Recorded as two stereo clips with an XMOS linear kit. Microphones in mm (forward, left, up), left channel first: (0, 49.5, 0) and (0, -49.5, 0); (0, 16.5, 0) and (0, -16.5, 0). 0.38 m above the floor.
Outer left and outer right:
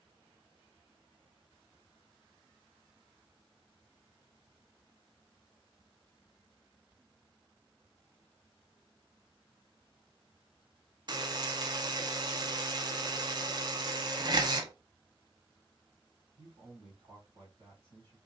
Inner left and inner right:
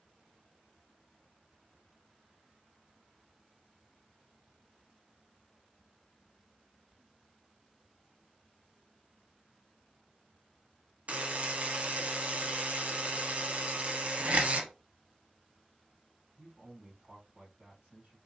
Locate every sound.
11.1 s a buzzer: 45° right (ahead or behind), 0.6 m
16.4 s a man speaking: 55° right (ahead or behind), 2.0 m